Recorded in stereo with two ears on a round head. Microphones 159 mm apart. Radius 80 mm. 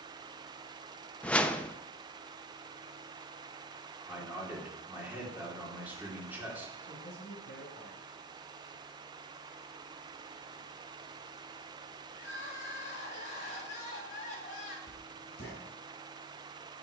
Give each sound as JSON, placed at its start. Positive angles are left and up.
{"t": 1.2, "sound": "a whoosh", "side_deg": 5, "distance_m": 0.5}
{"t": 4.0, "sound": "a man speaking", "side_deg": -10, "distance_m": 3.0}
{"t": 6.8, "sound": "a man speaking", "side_deg": 75, "distance_m": 6.0}
{"t": 12.2, "sound": "crying", "side_deg": 45, "distance_m": 2.5}
{"t": 14.9, "sound": "writing", "side_deg": 65, "distance_m": 5.5}